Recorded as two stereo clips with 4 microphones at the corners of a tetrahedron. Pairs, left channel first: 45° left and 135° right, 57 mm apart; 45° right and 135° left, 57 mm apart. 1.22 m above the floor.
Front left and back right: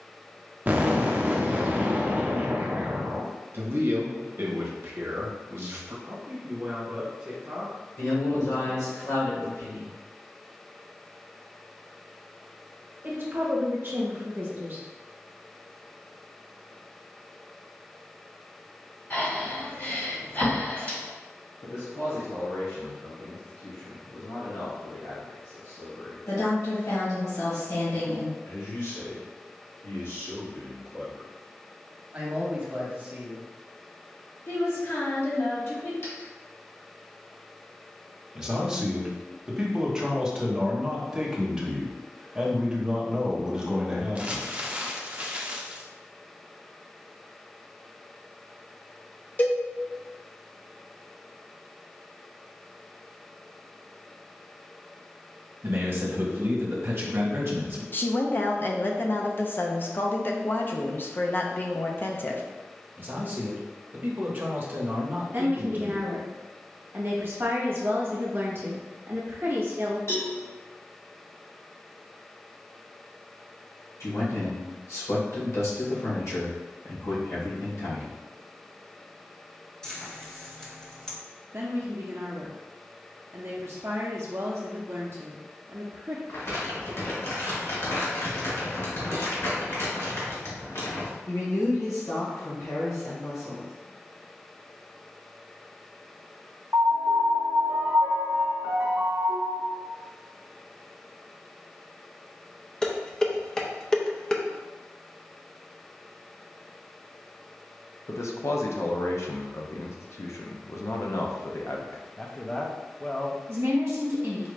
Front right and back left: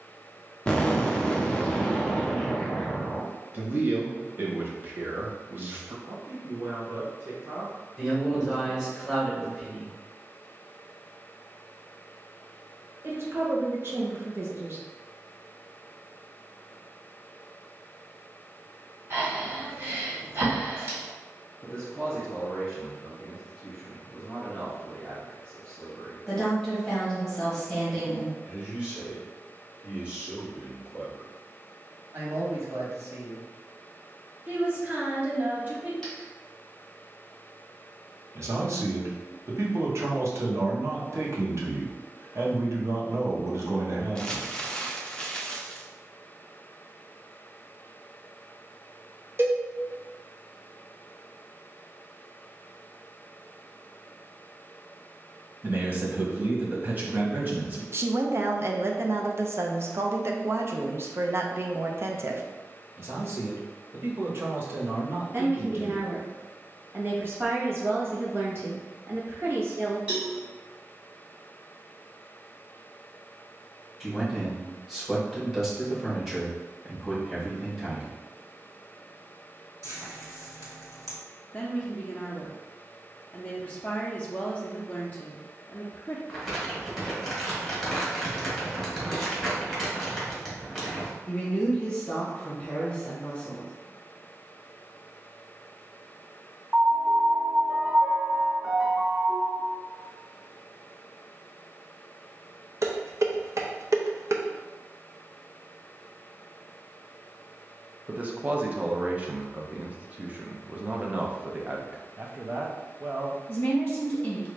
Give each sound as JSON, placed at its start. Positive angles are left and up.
{"t": 0.7, "sound": "an explosion", "azimuth_deg": -105, "distance_m": 0.6}
{"t": 3.5, "sound": "a man speaking", "azimuth_deg": -175, "distance_m": 1.0}
{"t": 6.0, "sound": "a man speaking", "azimuth_deg": 170, "distance_m": 0.9}
{"t": 8.0, "sound": "a man speaking", "azimuth_deg": 50, "distance_m": 2.0}
{"t": 13.0, "sound": "a woman speaking", "azimuth_deg": 175, "distance_m": 1.0}
{"t": 19.1, "sound": "breathing", "azimuth_deg": 95, "distance_m": 1.9}
{"t": 21.6, "sound": "a man speaking", "azimuth_deg": 30, "distance_m": 1.9}
{"t": 26.3, "sound": "a woman speaking", "azimuth_deg": 40, "distance_m": 1.9}
{"t": 28.4, "sound": "a man speaking", "azimuth_deg": 70, "distance_m": 2.0}
{"t": 32.1, "sound": "a man speaking", "azimuth_deg": 170, "distance_m": 1.3}
{"t": 34.5, "sound": "a woman speaking", "azimuth_deg": 80, "distance_m": 1.7}
{"t": 36.0, "sound": "a dropped coin", "azimuth_deg": 35, "distance_m": 1.7}
{"t": 38.4, "sound": "a man speaking", "azimuth_deg": 150, "distance_m": 0.9}
{"t": 44.1, "sound": "crumpling", "azimuth_deg": -95, "distance_m": 0.6}
{"t": 49.4, "sound": "a cowbell", "azimuth_deg": 95, "distance_m": 0.7}
{"t": 55.6, "sound": "a man speaking", "azimuth_deg": -175, "distance_m": 1.1}
{"t": 57.9, "sound": "a woman speaking", "azimuth_deg": 95, "distance_m": 0.5}
{"t": 63.0, "sound": "a man speaking", "azimuth_deg": 175, "distance_m": 1.0}
{"t": 65.3, "sound": "a woman speaking", "azimuth_deg": 180, "distance_m": 1.1}
{"t": 70.1, "sound": "a cowbell", "azimuth_deg": 65, "distance_m": 1.9}
{"t": 74.0, "sound": "a man speaking", "azimuth_deg": 45, "distance_m": 1.8}
{"t": 79.8, "sound": "frying", "azimuth_deg": 120, "distance_m": 1.5}
{"t": 81.5, "sound": "a woman speaking", "azimuth_deg": -105, "distance_m": 0.5}
{"t": 86.3, "sound": "crumpling", "azimuth_deg": 45, "distance_m": 1.6}
{"t": 91.3, "sound": "a man speaking", "azimuth_deg": 25, "distance_m": 1.0}
{"t": 96.7, "sound": "a piano", "azimuth_deg": -150, "distance_m": 0.7}
{"t": 102.8, "sound": "dishes clattering", "azimuth_deg": 120, "distance_m": 0.5}
{"t": 108.1, "sound": "a man speaking", "azimuth_deg": 75, "distance_m": 0.6}
{"t": 112.2, "sound": "a man speaking", "azimuth_deg": 100, "distance_m": 0.6}
{"t": 113.5, "sound": "a woman speaking", "azimuth_deg": -95, "distance_m": 0.9}